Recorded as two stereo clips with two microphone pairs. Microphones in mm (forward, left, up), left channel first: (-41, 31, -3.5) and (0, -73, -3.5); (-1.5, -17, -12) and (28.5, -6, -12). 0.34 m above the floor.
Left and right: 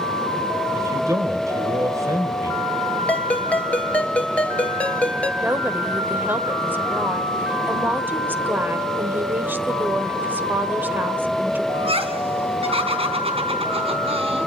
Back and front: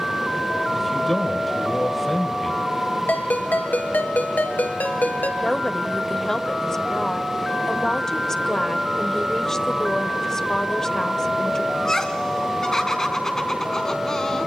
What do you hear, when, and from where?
0.8 s a man speaking: 80° right, 1.6 m
3.1 s a ringtone: 170° right, 3 m
5.4 s a woman speaking: 110° right, 1.1 m
11.7 s laughter: 90° right, 4 m